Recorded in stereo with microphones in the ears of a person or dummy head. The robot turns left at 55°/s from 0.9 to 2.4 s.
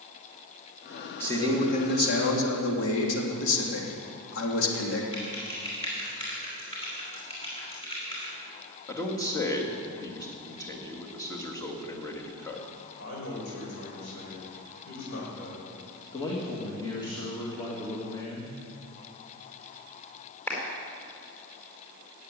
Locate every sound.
1.2 s a man speaking: 170° left, 3 m; by 5.0 s 100° left, 3 m
5.1 s typing on a keyboard: 30° left (ahead or behind), 5.5 m
8.9 s a man speaking: 20° left (ahead or behind), 2 m
13.0 s a man speaking: 60° left (ahead or behind), 6 m
16.1 s a man speaking: 25° left (ahead or behind), 2.5 m
20.5 s a clap: 10° left (ahead or behind), 5 m